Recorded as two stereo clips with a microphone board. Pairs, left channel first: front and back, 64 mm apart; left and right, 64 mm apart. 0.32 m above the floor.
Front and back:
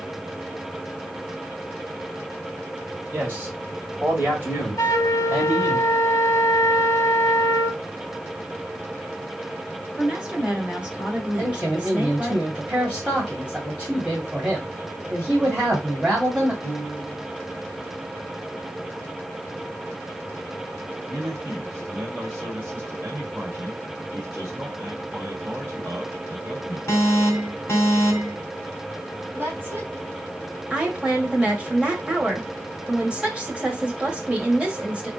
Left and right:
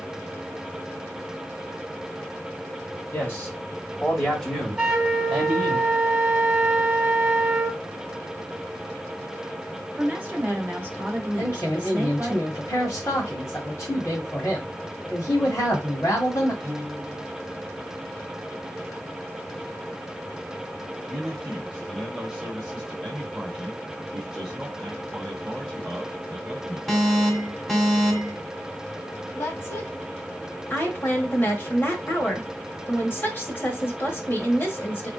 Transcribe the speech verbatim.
Yes, all the afternoon, and the evening. Her Master Madam Mouse bought a and carried it into with a pair of stockings that were too big for him, but he would have me ravel them. You refuse to lend our services to any party which does not act by authority of the government. That's it. I planned the match from that hour, and when such successes blessed me in this instance,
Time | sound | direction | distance
3.1 | a man speaking | 130° left | 2 m
4.8 | a flute | 15° right | 0.8 m
10.0 | a woman speaking | 125° right | 1.5 m
11.4 | a man speaking | 110° left | 1.5 m
16.6 | a piano | 150° left | 1.6 m
21.1 | a man speaking | 170° right | 1.4 m
26.9 | an alarm | straight ahead | 1.1 m
29.4 | a woman speaking | 130° left | 2 m
30.7 | a woman speaking | 120° left | 1.4 m